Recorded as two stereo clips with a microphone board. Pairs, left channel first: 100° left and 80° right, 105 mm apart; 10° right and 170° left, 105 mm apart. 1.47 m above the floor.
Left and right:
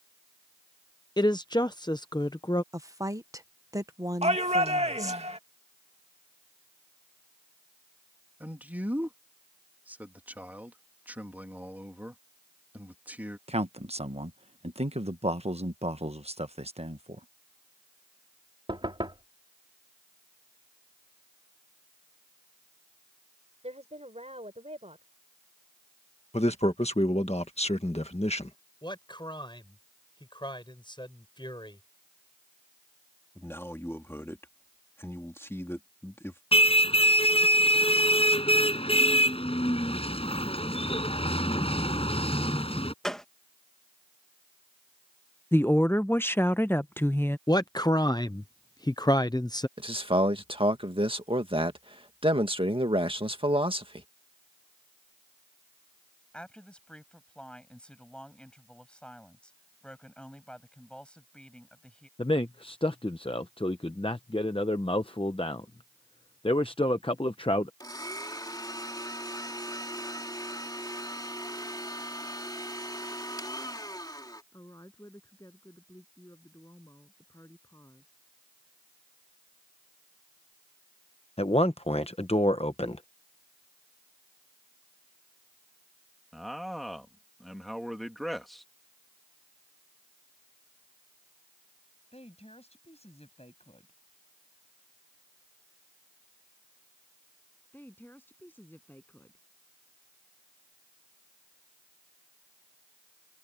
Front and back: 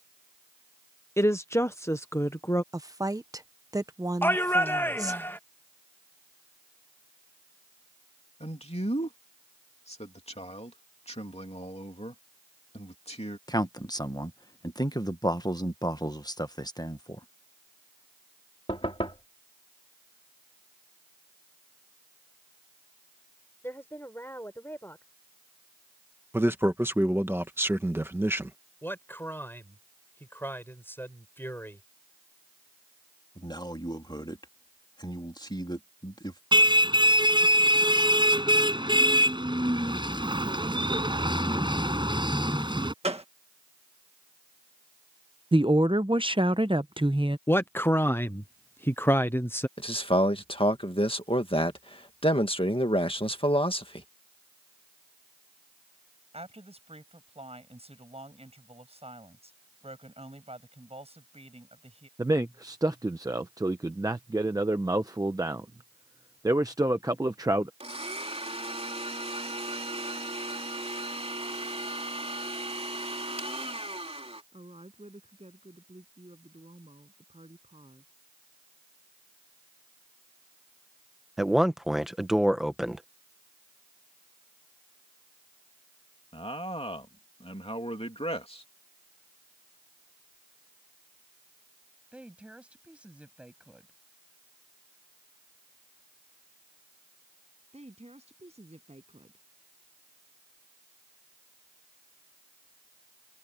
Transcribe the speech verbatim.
It is just as good grow a fight that one. Are you ready? And you? Said the child, trembling all over, and with tears. Count them, someone, and think of the bottles and bottles of stuff they stand for. There has been a row at the Raybox. For this purpose, we will adopt certain definition. What crime? He cried in sudden fury. Now you have heard it, and you will see that if... The order was shouted up to him. What crime? He cried in sudden... It is folly to talk of this or that, demonstrating the rationalist philosophy. After this brief reply ensued a long interval of silence, broken only by the convulsive beating of the heel. The mink stuffed himself till he could not get another mouthful down. There were still a couple of trout. Arrived where they could get a good oblique view of the Duomo, the party paused. At one point, a door opened. Ah, and how were they dressed? They'd tear us to pieces if they could. They'd tear us to pieces if they could.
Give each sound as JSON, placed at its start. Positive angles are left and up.
{"t": 1.2, "sound": "a woman speaking", "azimuth_deg": 50}
{"t": 2.7, "sound": "a woman speaking", "azimuth_deg": -135}
{"t": 4.2, "sound": "a shout", "azimuth_deg": -80}
{"t": 8.4, "sound": "a man speaking", "azimuth_deg": -5}
{"t": 13.5, "sound": "a man speaking", "azimuth_deg": -65}
{"t": 18.7, "sound": "knocking", "azimuth_deg": -40}
{"t": 23.6, "sound": "a woman speaking", "azimuth_deg": -80}
{"t": 26.3, "sound": "a man speaking", "azimuth_deg": 100}
{"t": 28.8, "sound": "a man speaking", "azimuth_deg": 60}
{"t": 33.4, "sound": "a man speaking", "azimuth_deg": 35}
{"t": 36.5, "sound": "a car horn", "azimuth_deg": 125}
{"t": 43.0, "sound": "a gunshot", "azimuth_deg": -175}
{"t": 45.5, "sound": "a woman speaking", "azimuth_deg": 165}
{"t": 47.5, "sound": "a man speaking", "azimuth_deg": 55}
{"t": 49.8, "sound": "a man speaking", "azimuth_deg": -45}
{"t": 56.3, "sound": "a woman speaking", "azimuth_deg": 180}
{"t": 62.2, "sound": "a man speaking", "azimuth_deg": 120}
{"t": 67.8, "sound": "a blender", "azimuth_deg": 150}
{"t": 74.5, "sound": "a woman speaking", "azimuth_deg": 160}
{"t": 81.4, "sound": "a man speaking", "azimuth_deg": 80}
{"t": 86.3, "sound": "a man speaking", "azimuth_deg": 15}
{"t": 92.1, "sound": "a woman speaking", "azimuth_deg": 90}
{"t": 97.7, "sound": "a woman speaking", "azimuth_deg": 175}